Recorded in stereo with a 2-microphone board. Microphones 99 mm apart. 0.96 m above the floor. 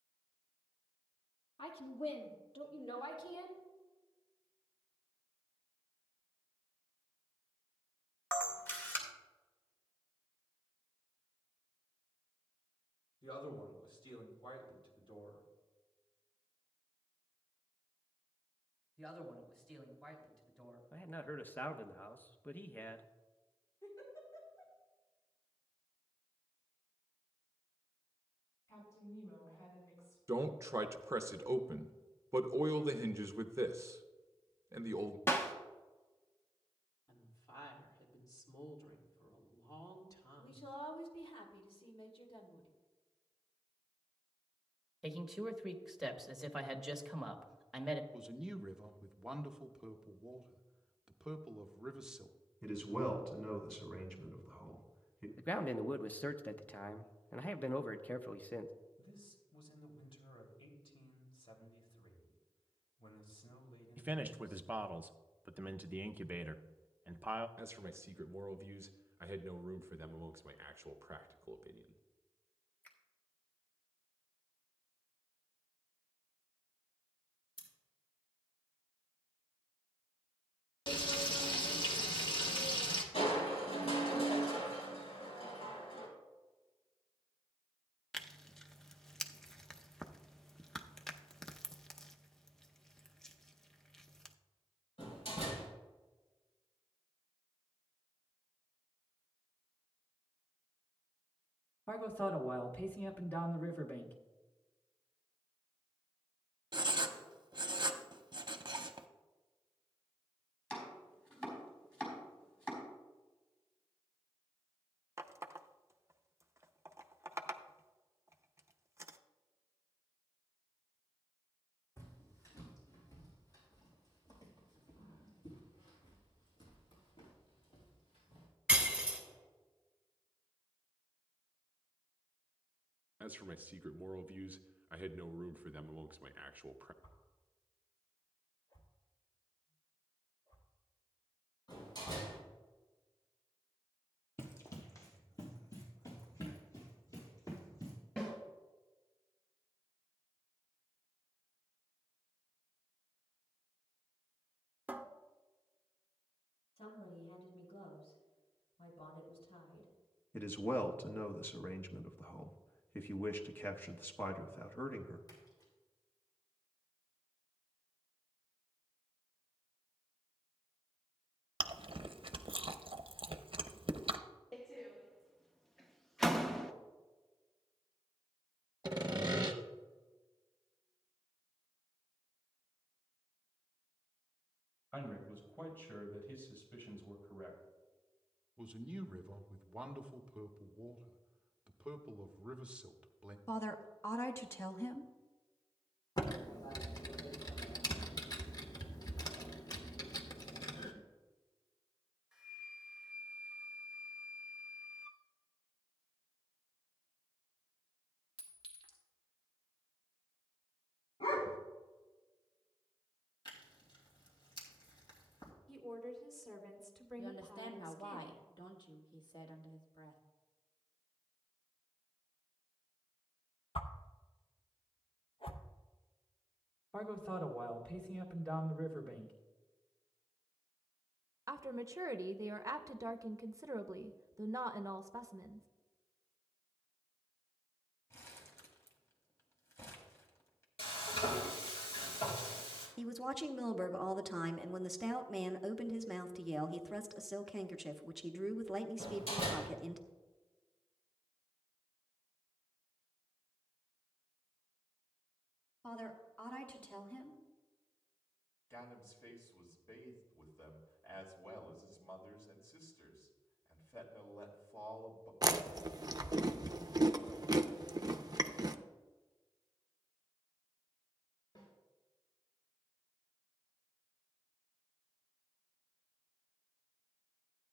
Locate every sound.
1.6 s a woman speaking: 60° left (ahead or behind), 1.6 m; by 3.6 s 45° left (ahead or behind), 3.5 m
8.3 s a camera shutter: 20° left (ahead or behind), 1.9 m
13.2 s a man speaking: 55° left (ahead or behind), 3.5 m
19.0 s a man speaking: 5° left (ahead or behind), 2.5 m
20.9 s a man speaking: 20° left (ahead or behind), 0.7 m
23.8 s a giggle: 30° left (ahead or behind), 3.5 m
28.7 s a woman speaking: 30° left (ahead or behind), 5 m
30.3 s a man speaking: 30° right (ahead or behind), 0.6 m
35.3 s a clap: 25° left (ahead or behind), 0.9 m
37.1 s a woman speaking: 40° left (ahead or behind), 2 m
40.4 s a woman speaking: 70° left (ahead or behind), 2.5 m
45.0 s a man speaking: 5° right (ahead or behind), 1.2 m
48.1 s a man speaking: 5° right (ahead or behind), 0.8 m
52.6 s a man speaking: 5° left (ahead or behind), 3.5 m
55.4 s a man speaking: 15° left (ahead or behind), 0.6 m
59.0 s a man speaking: 60° left (ahead or behind), 2.5 m
64.0 s a man speaking: 15° right (ahead or behind), 0.5 m
67.6 s a man speaking: 25° right (ahead or behind), 0.7 m
72.8 s a finger snap: 15° left (ahead or behind), 1.8 m
77.6 s scissors: 55° left (ahead or behind), 4 m
80.9 s frying: 55° left (ahead or behind), 1.4 m
83.1 s crushing: 80° left, 5 m
88.1 s tearing paper: 5° left (ahead or behind), 0.6 m
95.0 s a door slam: 70° left (ahead or behind), 4.5 m
101.9 s a man speaking: 20° left (ahead or behind), 1.6 m
106.7 s writing: 50° right (ahead or behind), 0.7 m
110.7 s chopping: 10° left (ahead or behind), 3.5 m
115.2 s a running tap: 30° right (ahead or behind), 0.6 m
122.0 s footsteps: 30° left (ahead or behind), 4.5 m; by 128.5 s 70° left (ahead or behind), 5.5 m
128.7 s breaking glass: 10° right (ahead or behind), 1.6 m
133.2 s a man speaking: 15° right (ahead or behind), 0.6 m
137.0 s a whoosh: 45° left (ahead or behind), 3.5 m
141.7 s a door slam: 45° left (ahead or behind), 5 m
144.4 s running footsteps: 25° left (ahead or behind), 1.3 m; by 147.9 s 35° left (ahead or behind), 6 m
148.2 s a snare drum: 10° left (ahead or behind), 4.5 m
154.9 s a cupboard door: 15° right (ahead or behind), 0.6 m
156.8 s a woman speaking: 80° left, 5 m
160.3 s a man speaking: 20° left (ahead or behind), 0.9 m
165.3 s a splash: 40° left (ahead or behind), 3 m
171.6 s chewing: 60° right (ahead or behind), 0.6 m
174.5 s a door slam: 5° left (ahead or behind), 0.7 m
178.8 s sawing: 40° right (ahead or behind), 0.9 m
184.9 s a man speaking: 15° left (ahead or behind), 4.5 m
188.6 s a man speaking: 10° right (ahead or behind), 1.0 m
193.5 s a woman speaking: 25° left (ahead or behind), 1.0 m
196.2 s typing on a keyboard: 40° left (ahead or behind), 1.2 m
202.3 s a flute: 5° right (ahead or behind), 1.0 m
208.4 s a clink: 60° left (ahead or behind), 1.6 m
211.2 s a dog barking: 70° left (ahead or behind), 2.0 m
213.4 s tearing paper: 50° left (ahead or behind), 3 m
215.7 s a woman speaking: 5° left (ahead or behind), 2 m
217.2 s a woman speaking: 45° left (ahead or behind), 1.7 m
223.8 s a whoosh: 65° left (ahead or behind), 0.7 m
226.9 s a man speaking: 10° left (ahead or behind), 2.5 m
231.5 s a woman speaking: 30° right (ahead or behind), 0.6 m
238.1 s crumpling: 25° left (ahead or behind), 1.7 m
240.8 s frying: 70° left (ahead or behind), 3.5 m
243.0 s a woman speaking: centre (ahead or behind), 0.8 m
249.0 s a door slam: 75° left (ahead or behind), 3.5 m
255.8 s a woman speaking: 15° left (ahead or behind), 1.9 m
258.7 s a man speaking: 30° left (ahead or behind), 2 m
265.4 s chewing: 40° right (ahead or behind), 0.5 m
271.6 s a snare drum: 45° left (ahead or behind), 5 m